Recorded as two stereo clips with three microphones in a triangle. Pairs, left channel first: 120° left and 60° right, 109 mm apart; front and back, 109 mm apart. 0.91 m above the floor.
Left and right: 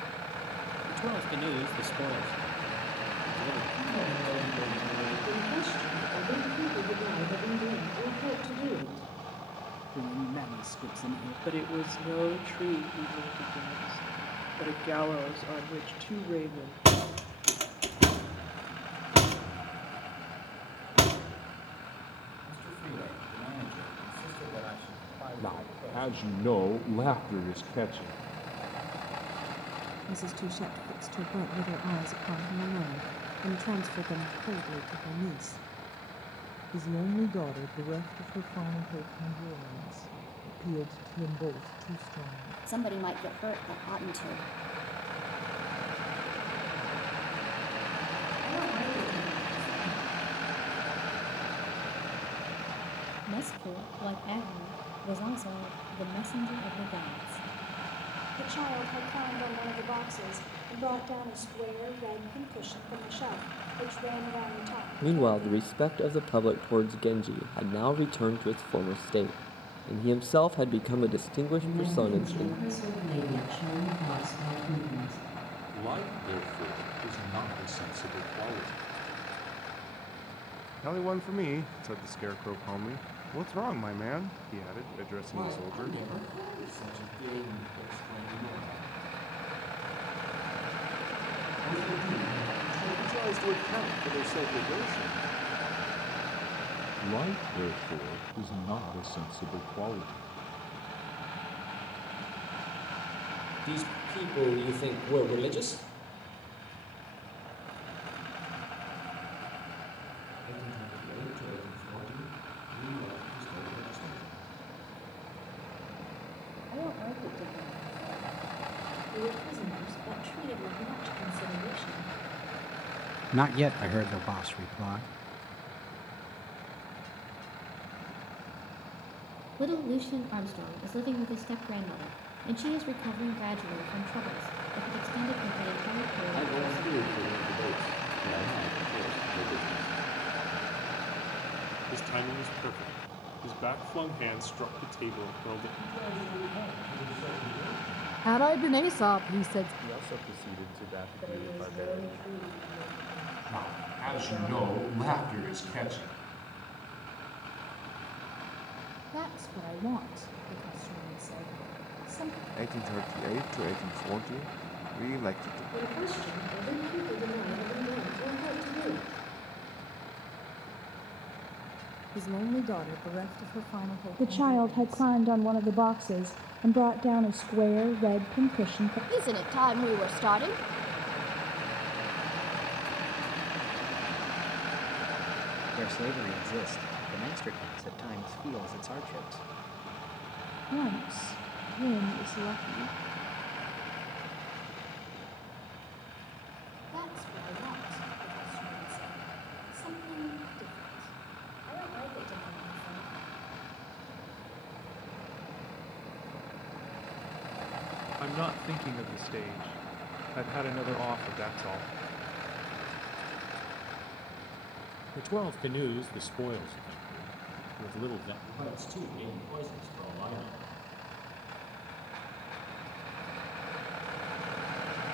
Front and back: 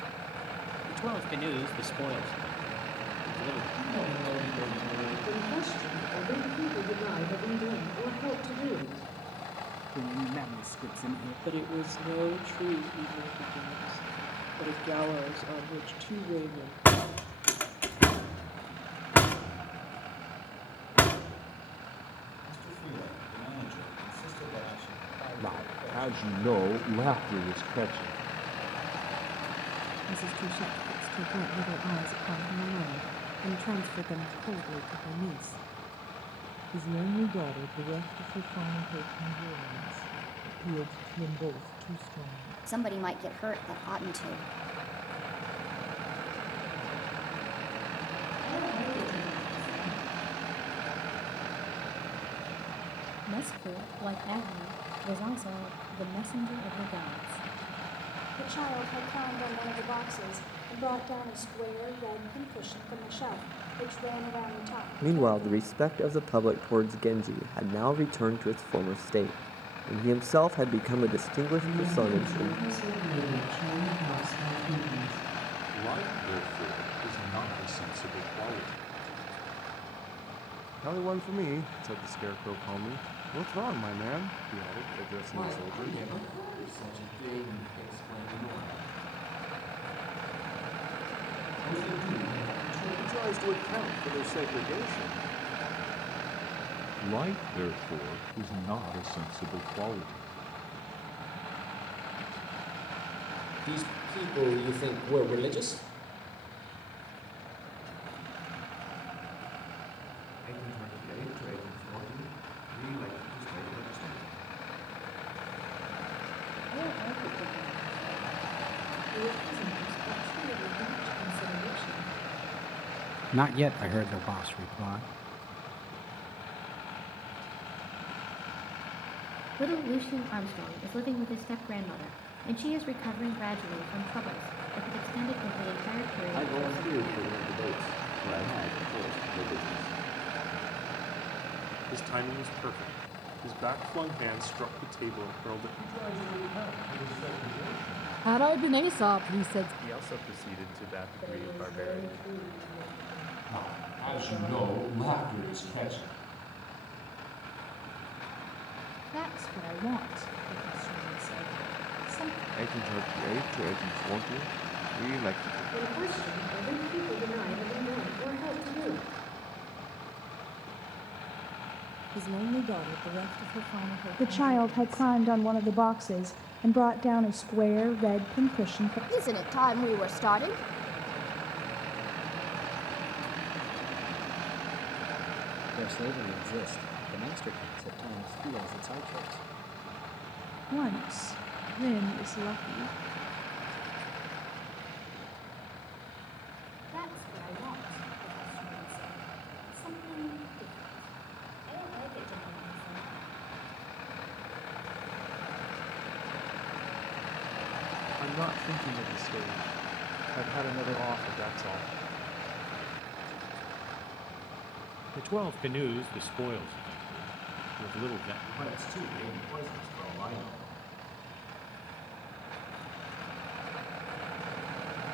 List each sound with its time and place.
0.9 s a man speaking: 85° right, 1.3 m
3.8 s a man speaking: 145° left, 6 m
5.2 s a woman speaking: 55° right, 3 m
9.9 s a man speaking: 70° left, 0.8 m
11.4 s a woman speaking: 160° right, 1.5 m
16.9 s a door slam: 70° right, 1.4 m
22.5 s a man speaking: 15° left, 4.5 m
25.4 s a man speaking: 145° left, 0.9 m
30.1 s a woman speaking: 110° right, 0.6 m
36.7 s a woman speaking: 175° left, 0.5 m
42.7 s a woman speaking: 85° left, 1.5 m
48.4 s a woman speaking: 10° left, 8.5 m
53.3 s a woman speaking: 135° left, 1.3 m
58.4 s a woman speaking: 40° right, 2.5 m
65.0 s a man speaking: 120° left, 0.6 m
71.6 s a woman speaking: 140° left, 8.5 m
75.7 s a man speaking: 40° right, 2.5 m
80.8 s a man speaking: 165° right, 0.5 m
85.3 s a woman speaking: 35° right, 6 m
91.6 s a man speaking: 25° left, 7.5 m
93.0 s a man speaking: 120° right, 2 m
97.0 s a man speaking: 105° left, 0.8 m
103.6 s a man speaking: 135° left, 3.5 m
110.4 s a man speaking: 75° right, 9 m
116.7 s a woman speaking: 15° right, 2 m
119.1 s a woman speaking: 145° right, 3.5 m
123.3 s a man speaking: 125° right, 0.5 m
129.6 s a woman speaking: 75° right, 1.7 m
136.3 s a man speaking: 120° left, 2.5 m
141.9 s a man speaking: 130° left, 1.5 m
145.8 s a man speaking: 90° left, 4.5 m
148.2 s a woman speaking: 160° left, 0.6 m
149.8 s a man speaking: 90° right, 1.1 m
151.2 s a woman speaking: 30° left, 3.5 m
153.5 s a man speaking: 30° left, 8 m
159.1 s a woman speaking: 100° right, 1.2 m
162.5 s a man speaking: 110° left, 0.7 m
165.7 s a woman speaking: 110° left, 3.5 m
172.2 s a woman speaking: 175° left, 1.0 m
174.2 s a woman speaking: 90° right, 0.6 m
179.1 s a woman speaking: 45° right, 0.5 m
185.8 s a man speaking: 155° right, 1.4 m
190.7 s a woman speaking: 95° left, 0.6 m
196.9 s a woman speaking: 105° right, 4 m
201.7 s a woman speaking: 175° left, 5.5 m
208.2 s a man speaking: 135° right, 1.3 m
215.2 s a man speaking: 110° left, 0.9 m
218.4 s a man speaking: 75° right, 8 m